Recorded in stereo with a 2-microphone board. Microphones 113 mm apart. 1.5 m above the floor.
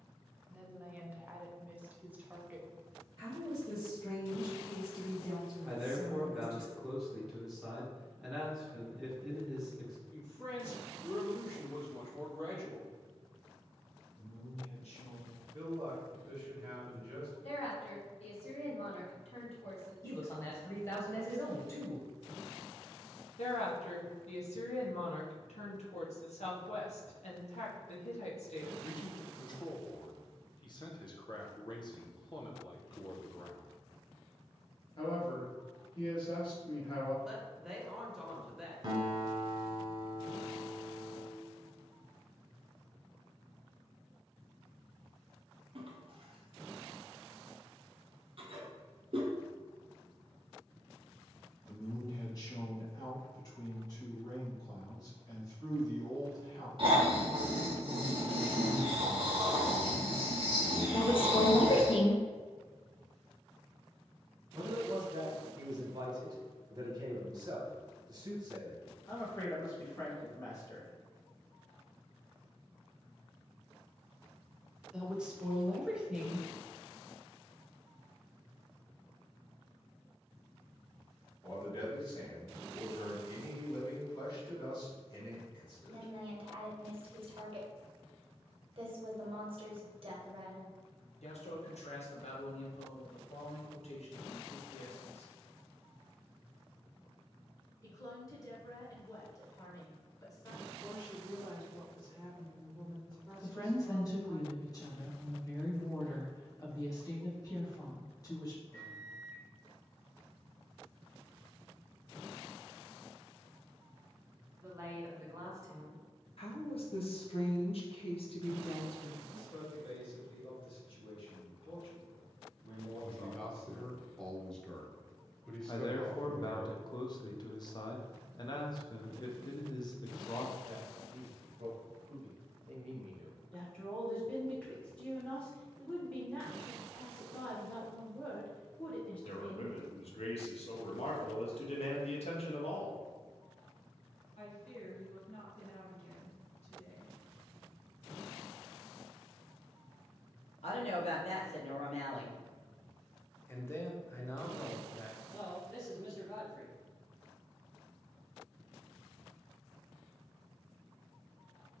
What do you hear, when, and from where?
0.5 s a woman speaking: 15° right (ahead or behind), 0.7 m
3.2 s a woman speaking: 40° left (ahead or behind), 1.7 m
5.6 s a man speaking: centre (ahead or behind), 1.5 m
10.1 s a man speaking: 25° left (ahead or behind), 1.7 m
14.2 s a man speaking: 75° left (ahead or behind), 1.0 m
15.5 s a man speaking: 30° right (ahead or behind), 1.1 m
17.4 s a woman speaking: 65° left (ahead or behind), 1.2 m
20.0 s a man speaking: 25° left (ahead or behind), 1.1 m
23.4 s a woman speaking: 85° left, 0.9 m
28.8 s a man speaking: 45° left (ahead or behind), 0.7 m
35.0 s a man speaking: 40° left (ahead or behind), 1.2 m
37.2 s a woman speaking: 5° right (ahead or behind), 0.9 m
38.8 s a guitar: 45° right (ahead or behind), 1.7 m
45.8 s a toilet flushing: 55° right (ahead or behind), 0.7 m
51.6 s a man speaking: 35° left (ahead or behind), 1.5 m
56.8 s snoring: 55° right (ahead or behind), 1.1 m
60.9 s a woman speaking: 55° left (ahead or behind), 0.6 m
64.5 s a man speaking: 35° right (ahead or behind), 1.2 m
69.1 s a man speaking: 35° left (ahead or behind), 1.2 m
74.9 s a woman speaking: 10° right (ahead or behind), 0.8 m
81.4 s a man speaking: 40° left (ahead or behind), 1.8 m
85.9 s a woman speaking: 55° right (ahead or behind), 1.1 m
91.2 s a man speaking: 75° left (ahead or behind), 0.6 m
97.8 s a woman speaking: 30° left (ahead or behind), 1.1 m
100.7 s a woman speaking: 30° left (ahead or behind), 1.8 m
103.4 s a woman speaking: 35° left (ahead or behind), 1.3 m
108.7 s a microwave: 30° left (ahead or behind), 1.6 m
114.6 s a woman speaking: 25° right (ahead or behind), 1.2 m
116.4 s a woman speaking: 60° left (ahead or behind), 0.9 m
119.3 s a man speaking: 50° left (ahead or behind), 1.3 m
123.0 s a man speaking: 5° left (ahead or behind), 0.7 m
125.7 s a man speaking: 40° left (ahead or behind), 0.6 m
130.6 s a man speaking: 70° right (ahead or behind), 0.9 m
133.5 s a woman speaking: 10° left (ahead or behind), 1.4 m
139.2 s a man speaking: 65° left (ahead or behind), 0.9 m
144.4 s a woman speaking: 70° left (ahead or behind), 1.5 m
150.6 s a woman speaking: 75° left (ahead or behind), 0.9 m
153.5 s a man speaking: 20° left (ahead or behind), 0.6 m
155.3 s a man speaking: 30° left (ahead or behind), 1.7 m